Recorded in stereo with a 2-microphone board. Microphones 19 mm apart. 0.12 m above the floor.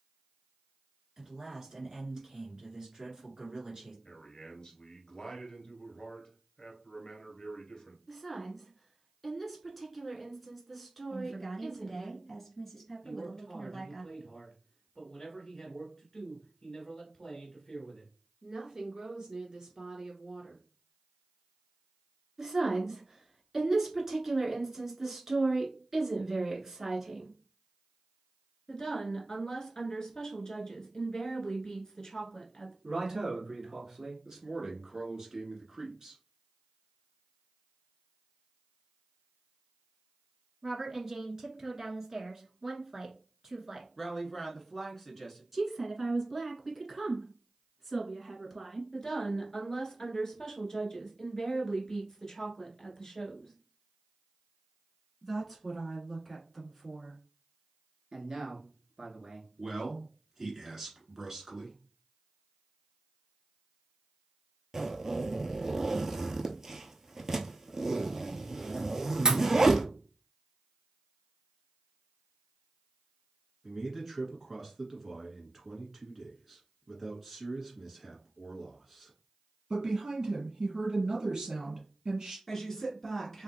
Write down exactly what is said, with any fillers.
At last an end came to this dreadful gorilla chase. Marianne's Lee glided into her heart after a manner very different. Besides, in this particular instance, the story "You forgot him isn't today?" asked Missus Pepper He with a worked look in her hard and black he eye. played hard, but whenever he had work to do, he never let play interfere with it. Nothing grows near this body of water. Besides, in this particular instance, the story isn't very exciting. The dun, unless under special judges, invariably beats the chocolate at... Righto, agreed Hawksley. This morning, Carlos gave me the creeps. Robert and Jane tiptoed down the stairs. One flight, two flight. Rally round the flag, suggested. She said if I was black, we could come, Sylvia had replied. The dun, unless under special judges, invariably beats the chocolate at the shows. That's what I look at them for. And now, by the way. Well, he asked brusquely. We made the trip across the divide in twenty-two days, without serious mishap or loss. But behind him, he heard another sound, and sh- as you sit back,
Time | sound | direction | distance
1.2 | a man speaking | 35° right (ahead or behind) | 1.6 m
4.0 | a man speaking | 45° left (ahead or behind) | 1.4 m
8.1 | a woman speaking | centre (ahead or behind) | 1.3 m
11.1 | a woman speaking | 15° left (ahead or behind) | 1.6 m
13.0 | a man speaking | 25° left (ahead or behind) | 1.6 m
18.4 | a woman speaking | 30° right (ahead or behind) | 1.3 m
22.4 | a woman speaking | 20° right (ahead or behind) | 1.4 m
28.7 | a woman speaking | 40° left (ahead or behind) | 1.3 m
32.8 | a man speaking | 30° right (ahead or behind) | 1.6 m
34.2 | a man speaking | 30° right (ahead or behind) | 1.3 m
40.6 | a woman speaking | 25° right (ahead or behind) | 1.3 m
44.0 | a woman speaking | 15° left (ahead or behind) | 1.1 m
45.5 | a woman speaking | 10° right (ahead or behind) | 1.1 m
48.9 | a woman speaking | 25° left (ahead or behind) | 1.4 m
55.2 | a woman speaking | centre (ahead or behind) | 1.7 m
58.1 | a man speaking | 40° right (ahead or behind) | 1.3 m
59.6 | a man speaking | 20° right (ahead or behind) | 1.4 m
64.7 | a zipper | 25° right (ahead or behind) | 0.8 m
69.2 | a pop | 40° right (ahead or behind) | 0.6 m
73.6 | a man speaking | 15° right (ahead or behind) | 1.4 m
79.7 | a woman speaking | 45° right (ahead or behind) | 2 m
82.5 | a woman speaking | 10° left (ahead or behind) | 1.4 m